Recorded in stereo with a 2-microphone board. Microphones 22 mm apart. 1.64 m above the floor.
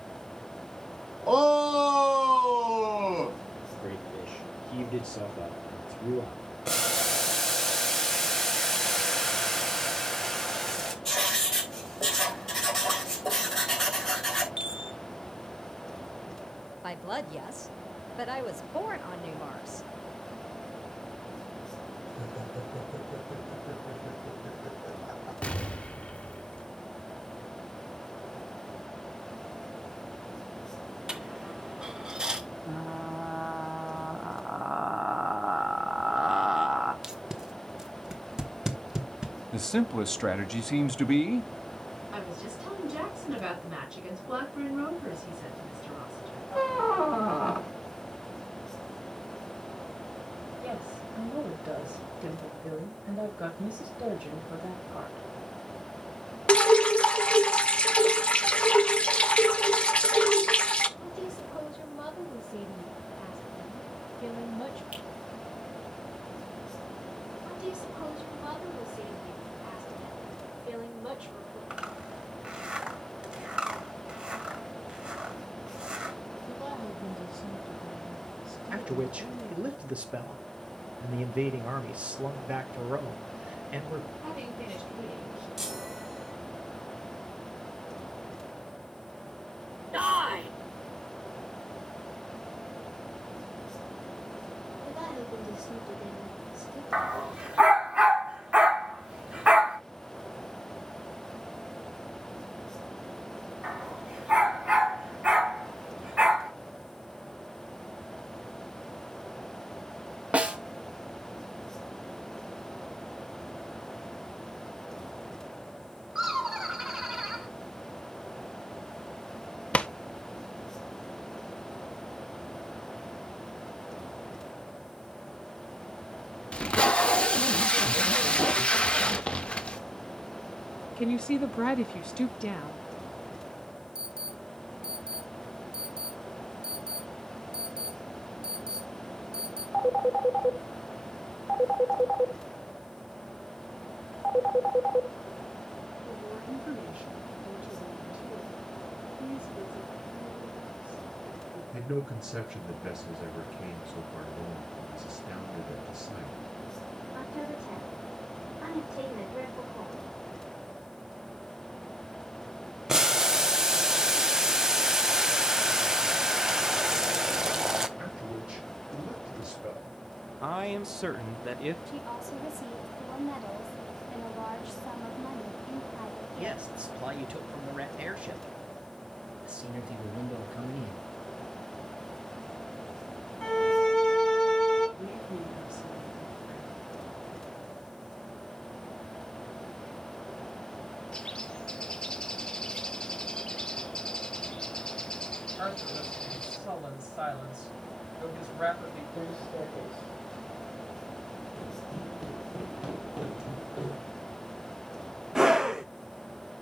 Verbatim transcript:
Oh! Great fish. Heaved itself up and threw up. By blood, yes, but I was born on New Mars. The simplest strategy seems to be... I was just telling Jackson about the match against Blackburn Rovers, he said to Mister Rossiter. Yes, I know it does, dimpled Billy, and I've got Missus Durgin for that part. What do you suppose your mother will say to you? Asked Billy, feeling much... What do you suppose your mother will say to you? Feeling much reflected. After which, he lifted the spell, and the invading army slunk back to Rome, and were having finished eating. Die! If I had been deceived again, Can you see the bread if you stoop down? I had no conception that vessels ever came so far along. I was astounded at the sight. October tenth. I have taken a dreadful cold. I am certain that if she also received four medals and a large sum of money in private gifts. Yes, the supply you took from the Rat airship. The scenery through the window coming in. Arthur listened in sullen silence, though his rapidly closed staircase.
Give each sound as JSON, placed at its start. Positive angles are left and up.
{"t": 1.3, "sound": "a shout", "side_deg": -30, "distance_m": 1.3}
{"t": 3.7, "sound": "a man speaking", "side_deg": 55, "distance_m": 4.0}
{"t": 6.7, "sound": "boiling", "side_deg": 20, "distance_m": 1.4}
{"t": 11.1, "sound": "writing", "side_deg": 20, "distance_m": 3.5}
{"t": 14.6, "sound": "a chime", "side_deg": -30, "distance_m": 0.7}
{"t": 16.8, "sound": "a woman speaking", "side_deg": 15, "distance_m": 0.8}
{"t": 22.1, "sound": "laughter", "side_deg": -40, "distance_m": 6.5}
{"t": 25.4, "sound": "an explosion", "side_deg": 70, "distance_m": 1.0}
{"t": 31.1, "sound": "a dropped coin", "side_deg": -30, "distance_m": 1.1}
{"t": 32.7, "sound": "frying", "side_deg": -15, "distance_m": 0.8}
{"t": 37.0, "sound": "tape being pulled", "side_deg": -25, "distance_m": 1.0}
{"t": 39.5, "sound": "a man speaking", "side_deg": 15, "distance_m": 0.8}
{"t": 42.1, "sound": "a woman speaking", "side_deg": -30, "distance_m": 6.5}
{"t": 46.5, "sound": "a squeak", "side_deg": 20, "distance_m": 0.6}
{"t": 50.6, "sound": "a woman speaking", "side_deg": -65, "distance_m": 6.5}
{"t": 56.5, "sound": "dripping", "side_deg": 65, "distance_m": 0.5}
{"t": 61.0, "sound": "a woman speaking", "side_deg": 20, "distance_m": 1.9}
{"t": 64.9, "sound": "a finger snap", "side_deg": -75, "distance_m": 3.5}
{"t": 67.4, "sound": "a woman speaking", "side_deg": -60, "distance_m": 5.0}
{"t": 71.7, "sound": "a zipper", "side_deg": -45, "distance_m": 1.8}
{"t": 76.5, "sound": "a woman speaking", "side_deg": 15, "distance_m": 3.5}
{"t": 78.7, "sound": "a man speaking", "side_deg": -65, "distance_m": 1.3}
{"t": 84.2, "sound": "a woman speaking", "side_deg": -35, "distance_m": 6.0}
{"t": 85.6, "sound": "a chime", "side_deg": -20, "distance_m": 3.0}
{"t": 89.9, "sound": "a shout", "side_deg": -65, "distance_m": 1.6}
{"t": 94.8, "sound": "a woman speaking", "side_deg": -40, "distance_m": 5.5}
{"t": 96.9, "sound": "a dog barking", "side_deg": -50, "distance_m": 1.7}
{"t": 103.6, "sound": "a dog barking", "side_deg": -50, "distance_m": 7.0}
{"t": 110.3, "sound": "a snare drum", "side_deg": -85, "distance_m": 1.4}
{"t": 116.2, "sound": "laughter", "side_deg": -30, "distance_m": 2.5}
{"t": 119.7, "sound": "a pop", "side_deg": 75, "distance_m": 0.6}
{"t": 126.5, "sound": "tape being pulled", "side_deg": 60, "distance_m": 0.8}
{"t": 131.0, "sound": "a woman speaking", "side_deg": 40, "distance_m": 0.7}
{"t": 133.9, "sound": "an alarm", "side_deg": -40, "distance_m": 3.0}
{"t": 139.7, "sound": "a phone ringing", "side_deg": 15, "distance_m": 1.3}
{"t": 146.1, "sound": "a woman speaking", "side_deg": -80, "distance_m": 3.0}
{"t": 151.7, "sound": "a man speaking", "side_deg": -20, "distance_m": 3.0}
{"t": 157.1, "sound": "a woman speaking", "side_deg": -35, "distance_m": 4.5}
{"t": 162.9, "sound": "boiling", "side_deg": -20, "distance_m": 0.7}
{"t": 168.0, "sound": "a man speaking", "side_deg": -55, "distance_m": 6.0}
{"t": 170.4, "sound": "a man speaking", "side_deg": -15, "distance_m": 0.6}
{"t": 171.9, "sound": "a woman speaking", "side_deg": -5, "distance_m": 2.0}
{"t": 176.4, "sound": "a man speaking", "side_deg": -60, "distance_m": 1.6}
{"t": 179.4, "sound": "a man speaking", "side_deg": -55, "distance_m": 2.0}
{"t": 183.4, "sound": "a violin", "side_deg": 30, "distance_m": 2.0}
{"t": 185.0, "sound": "a woman speaking", "side_deg": -50, "distance_m": 7.0}
{"t": 191.1, "sound": "a bird", "side_deg": 45, "distance_m": 0.6}
{"t": 195.6, "sound": "a woman speaking", "side_deg": -50, "distance_m": 7.5}
{"t": 199.2, "sound": "footsteps", "side_deg": 45, "distance_m": 3.5}
{"t": 205.3, "sound": "a scream", "side_deg": -25, "distance_m": 0.6}